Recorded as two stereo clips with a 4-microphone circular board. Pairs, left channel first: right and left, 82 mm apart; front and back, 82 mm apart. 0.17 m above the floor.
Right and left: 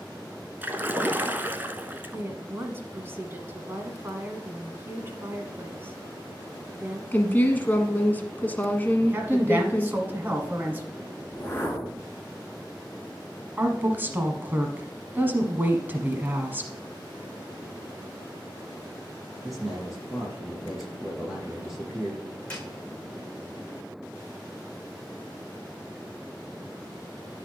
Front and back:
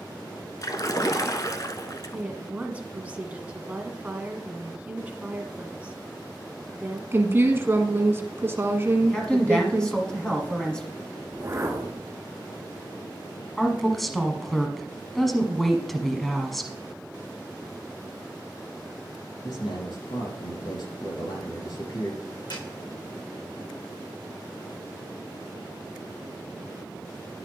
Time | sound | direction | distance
0.6 | a splash | 30° left | 0.6 m
2.1 | a woman speaking | 120° left | 1.3 m
7.1 | a woman speaking | 145° right | 1.3 m
9.0 | a man speaking | 65° left | 1.6 m
11.3 | a whoosh | 145° right | 1.6 m
13.6 | a woman speaking | 85° left | 1.1 m
19.4 | a man speaking | straight ahead | 4 m
22.5 | a snare drum | 15° right | 4 m